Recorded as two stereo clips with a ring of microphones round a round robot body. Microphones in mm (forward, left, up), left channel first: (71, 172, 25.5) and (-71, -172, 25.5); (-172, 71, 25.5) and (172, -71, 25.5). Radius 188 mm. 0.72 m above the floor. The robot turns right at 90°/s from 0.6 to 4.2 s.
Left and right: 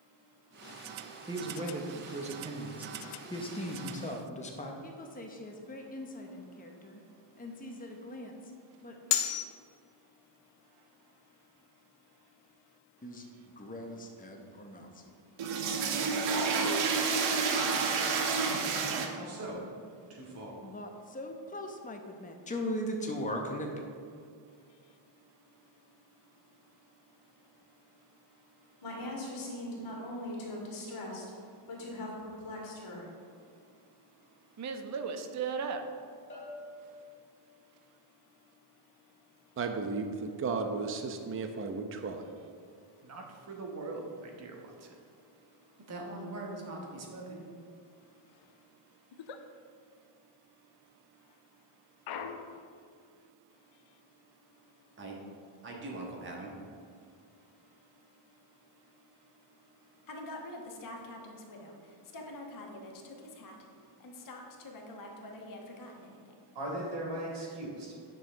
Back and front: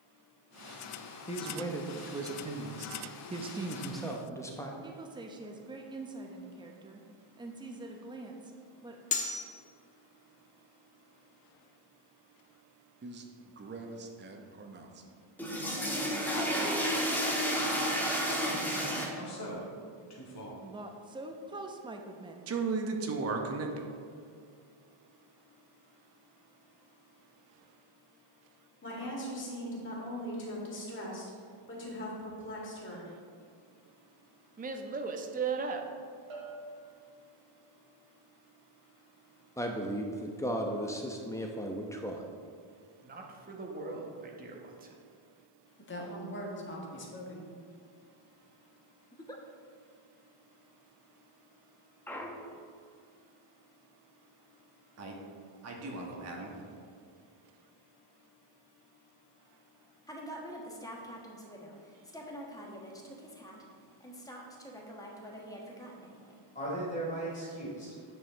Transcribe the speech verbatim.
He is wedded to his opinions. He esteems himself and despised. People say she has great insight into character and sees at a glance, but is gratis ad parnassus. So, to fall. Not so close, my good man. 注意的左耳可能。My answer seemed not only to have distressed, but to have perplexed her. Miss Lewis stood up. I believe that God will assist me if I would try. Not for the world, my dear Watson. That one word was not to be spoken. I, I do, Uncle Adam. Having got rid of the staff captain's widow, Stepan Arkadievich took his hat and stopped to recollect whether he had forgotten anything. Are they thereby excused?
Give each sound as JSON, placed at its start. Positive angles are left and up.
{"t": 1.3, "sound": "a man speaking", "azimuth_deg": -175, "distance_m": 0.8}
{"t": 4.8, "sound": "a woman speaking", "azimuth_deg": 40, "distance_m": 0.8}
{"t": 9.1, "sound": "cutlery clinking", "azimuth_deg": 85, "distance_m": 0.6}
{"t": 13.0, "sound": "a man speaking", "azimuth_deg": 15, "distance_m": 0.8}
{"t": 15.4, "sound": "a toilet flushing", "azimuth_deg": -120, "distance_m": 1.0}
{"t": 19.2, "sound": "a man speaking", "azimuth_deg": -160, "distance_m": 2.0}
{"t": 20.6, "sound": "a woman speaking", "azimuth_deg": 35, "distance_m": 0.6}
{"t": 22.5, "sound": "a man speaking", "azimuth_deg": 5, "distance_m": 0.9}
{"t": 28.8, "sound": "a woman speaking", "azimuth_deg": 100, "distance_m": 2.5}
{"t": 34.6, "sound": "a woman speaking", "azimuth_deg": -85, "distance_m": 0.7}
{"t": 36.3, "sound": "a bell", "azimuth_deg": -5, "distance_m": 2.5}
{"t": 39.6, "sound": "a man speaking", "azimuth_deg": -125, "distance_m": 0.5}
{"t": 43.0, "sound": "a man speaking", "azimuth_deg": -80, "distance_m": 1.1}
{"t": 45.8, "sound": "a woman speaking", "azimuth_deg": -150, "distance_m": 1.5}
{"t": 49.1, "sound": "a giggle", "azimuth_deg": 80, "distance_m": 0.6}
{"t": 52.1, "sound": "a clunk", "azimuth_deg": 75, "distance_m": 0.5}
{"t": 55.0, "sound": "a man speaking", "azimuth_deg": -60, "distance_m": 1.5}
{"t": 60.1, "sound": "a woman speaking", "azimuth_deg": 80, "distance_m": 1.2}
{"t": 66.5, "sound": "a man speaking", "azimuth_deg": -135, "distance_m": 2.5}